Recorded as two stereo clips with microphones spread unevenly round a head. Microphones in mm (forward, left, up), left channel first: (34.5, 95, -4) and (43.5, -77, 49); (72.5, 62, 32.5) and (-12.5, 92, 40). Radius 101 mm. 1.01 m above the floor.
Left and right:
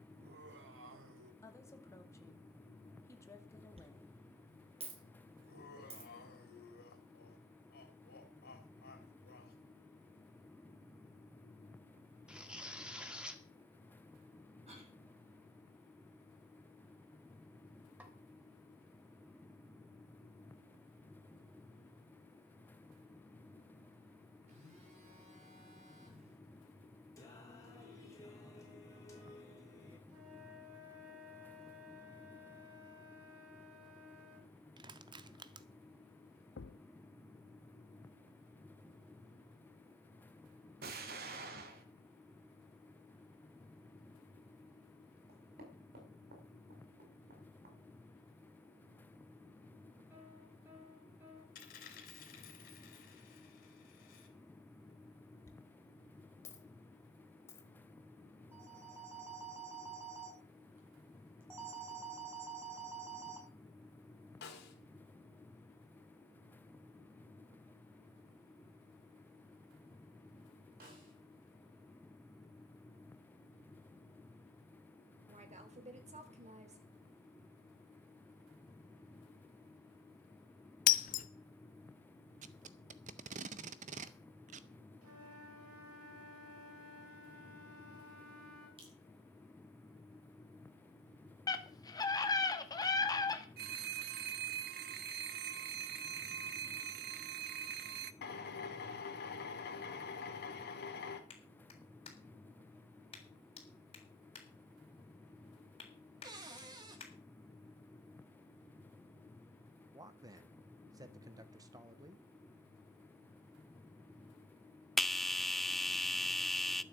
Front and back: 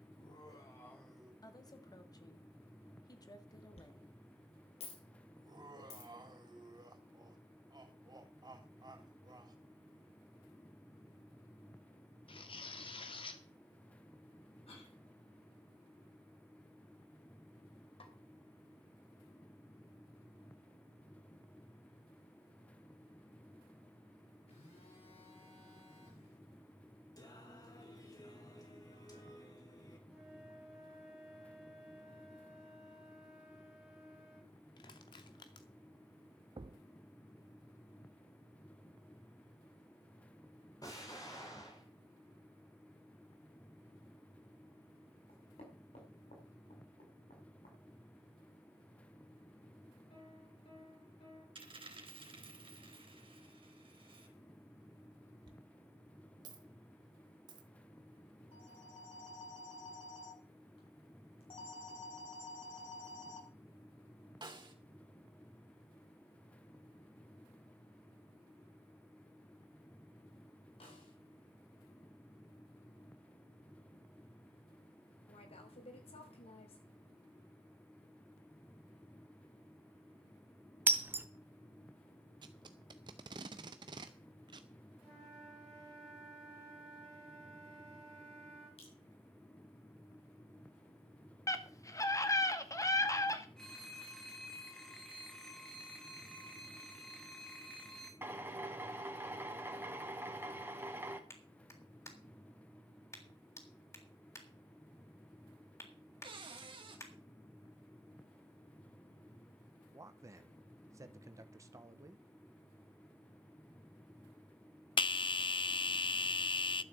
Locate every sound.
0.1 s laughter: 50° right, 2.0 m; by 1.3 s 115° right, 1.6 m
1.4 s a woman speaking: 25° left, 2.5 m
3.8 s a dropped coin: 35° right, 3.5 m
5.4 s laughter: 120° left, 4 m
12.3 s tearing paper: straight ahead, 1.8 m
14.7 s a cough: 35° right, 8 m
18.0 s a snare drum: 10° right, 2.5 m
24.5 s a phone buzzing: 40° right, 6.5 m
27.2 s singing: 25° left, 4 m
30.1 s a flute: 110° right, 3 m
34.8 s crushing: 65° right, 0.6 m
36.6 s a thud: 135° left, 0.6 m
40.8 s an explosion: 95° right, 1.6 m
45.3 s knocking: 55° right, 5.5 m
50.1 s a piano: 10° right, 7.5 m
51.5 s a dropped coin: 145° left, 3 m
55.5 s a dropped coin: 175° right, 1.0 m
58.5 s a phone ringing: 10° right, 6 m
64.4 s a snare drum: 125° left, 3 m
70.8 s a snare drum: 45° right, 5.5 m
75.3 s a woman speaking: 35° right, 3 m
80.9 s breaking glass: 130° left, 0.7 m
82.4 s tape being pulled: 145° right, 0.5 m
85.0 s a flute: 100° right, 3.5 m
88.8 s dripping: 30° right, 6 m
91.5 s a scream: 30° left, 2 m
93.6 s a phone ringing: 110° right, 0.6 m
98.2 s a drill: 95° left, 2 m
101.3 s a clap: 35° left, 3.5 m
106.2 s a cupboard door: 165° right, 1.6 m
109.9 s a man speaking: 170° right, 0.9 m
115.0 s a bell: 10° left, 0.6 m